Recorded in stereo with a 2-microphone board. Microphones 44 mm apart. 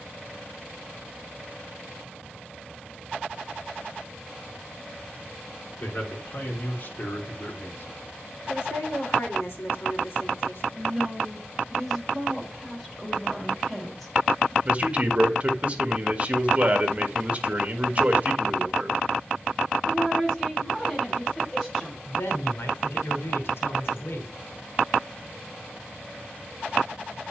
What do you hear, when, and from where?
5.8 s a man speaking: 50° left (ahead or behind), 3 m; by 8.0 s 45° left (ahead or behind), 2 m
8.5 s a woman speaking: 60° left (ahead or behind), 2.5 m
10.7 s a woman speaking: 5° left (ahead or behind), 3 m
14.7 s a man speaking: 30° right (ahead or behind), 1.7 m
19.9 s a woman speaking: 10° left (ahead or behind), 6 m
22.1 s a man speaking: 65° left (ahead or behind), 2.5 m